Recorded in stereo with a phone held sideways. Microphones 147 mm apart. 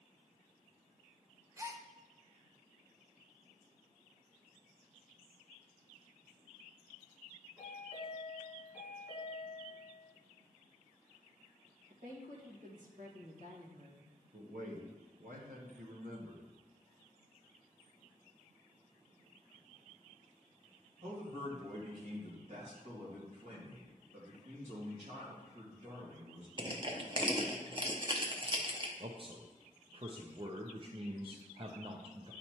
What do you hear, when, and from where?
1.6 s a gasp: 20° right (ahead or behind), 0.5 m
7.6 s a chime: 15° right (ahead or behind), 3.5 m
11.9 s a woman speaking: 65° right (ahead or behind), 1.6 m
14.3 s a man speaking: 70° right (ahead or behind), 1.2 m
21.0 s a man speaking: 55° right (ahead or behind), 2.5 m
26.6 s crushing: 35° right (ahead or behind), 0.8 m
29.0 s a man speaking: 40° right (ahead or behind), 0.5 m